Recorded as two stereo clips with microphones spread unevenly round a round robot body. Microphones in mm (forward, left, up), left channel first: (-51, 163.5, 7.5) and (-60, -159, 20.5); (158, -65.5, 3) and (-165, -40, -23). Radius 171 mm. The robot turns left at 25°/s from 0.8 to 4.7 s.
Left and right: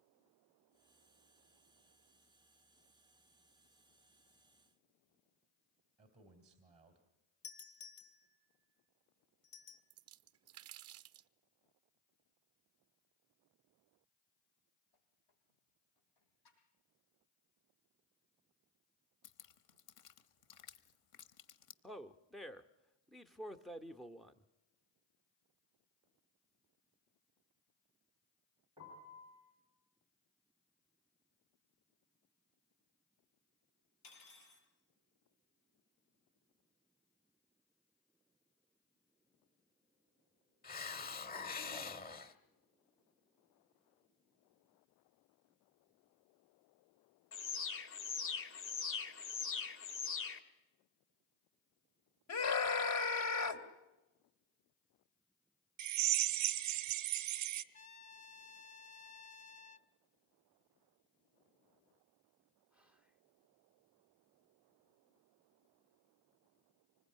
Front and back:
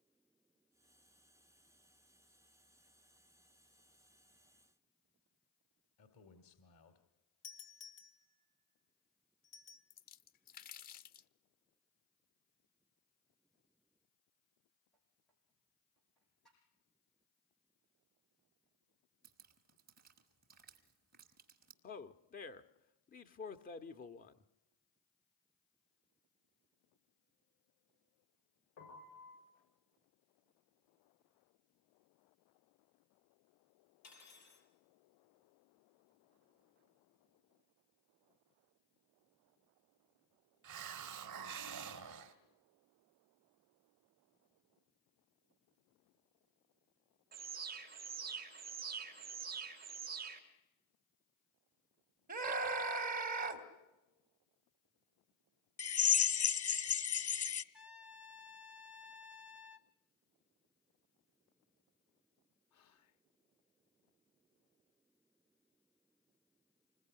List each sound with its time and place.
6.0 s a man speaking: 20° right, 2.5 m
7.4 s a doorbell: 50° left, 2.5 m
9.9 s a splash: 65° right, 0.5 m
14.9 s a squeak: 85° left, 5.5 m
19.2 s dripping: 115° left, 1.3 m
21.8 s a man speaking: 5° left, 0.8 m
28.8 s a piano: 15° right, 7.5 m
34.0 s cutlery clinking: 45° left, 6.5 m
40.6 s a hiss: 145° left, 1.8 m
47.3 s an alarm: 125° left, 1.8 m
52.3 s a scream: 115° left, 2.5 m
55.8 s a drill: 70° right, 1.0 m
57.7 s a trumpet: 105° left, 0.8 m
62.7 s whispering: 5° right, 1.0 m